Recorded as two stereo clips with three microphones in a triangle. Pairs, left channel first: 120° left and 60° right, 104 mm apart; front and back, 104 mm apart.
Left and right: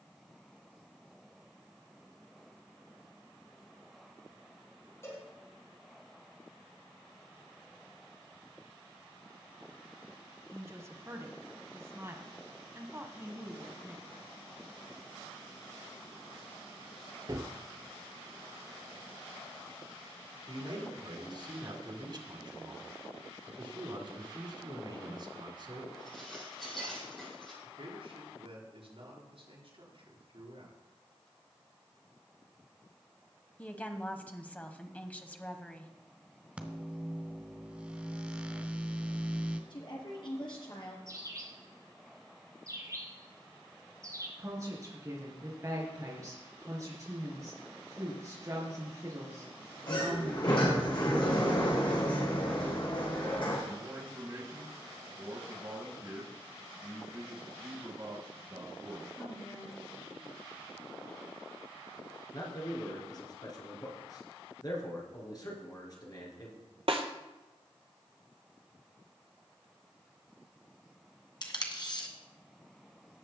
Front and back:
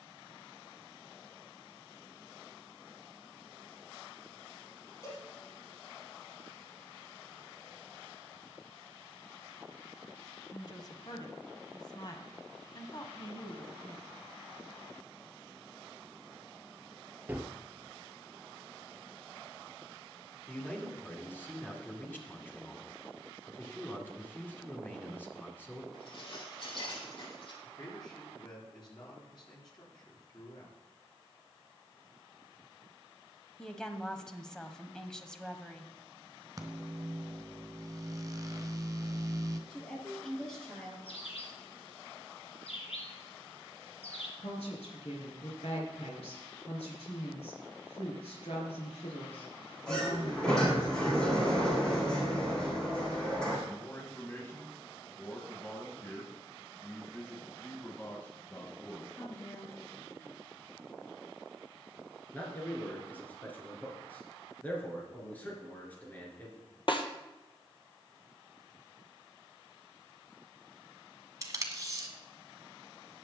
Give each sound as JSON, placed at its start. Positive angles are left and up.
{"t": 5.0, "sound": "a cowbell", "azimuth_deg": 55, "distance_m": 5.0}
{"t": 10.5, "sound": "a woman speaking", "azimuth_deg": -10, "distance_m": 1.5}
{"t": 17.3, "sound": "a gunshot", "azimuth_deg": -105, "distance_m": 1.1}
{"t": 20.5, "sound": "a man speaking", "azimuth_deg": -65, "distance_m": 2.5}
{"t": 25.9, "sound": "dishes clattering", "azimuth_deg": 35, "distance_m": 4.5}
{"t": 27.6, "sound": "a man speaking", "azimuth_deg": -40, "distance_m": 4.5}
{"t": 33.6, "sound": "a woman speaking", "azimuth_deg": 75, "distance_m": 1.0}
{"t": 36.6, "sound": "a microwave", "azimuth_deg": -135, "distance_m": 1.4}
{"t": 39.7, "sound": "a woman speaking", "azimuth_deg": 85, "distance_m": 4.5}
{"t": 41.1, "sound": "a bird", "azimuth_deg": -5, "distance_m": 2.0}
{"t": 44.4, "sound": "a woman speaking", "azimuth_deg": 0, "distance_m": 4.0}
{"t": 49.9, "sound": "a sliding door", "azimuth_deg": 85, "distance_m": 6.0}
{"t": 53.6, "sound": "a man speaking", "azimuth_deg": -50, "distance_m": 1.3}
{"t": 59.1, "sound": "a woman speaking", "azimuth_deg": 65, "distance_m": 2.5}
{"t": 62.3, "sound": "a man speaking", "azimuth_deg": 70, "distance_m": 4.0}
{"t": 66.9, "sound": "a snare drum", "azimuth_deg": -35, "distance_m": 1.5}
{"t": 71.4, "sound": "tape being pulled", "azimuth_deg": 140, "distance_m": 1.8}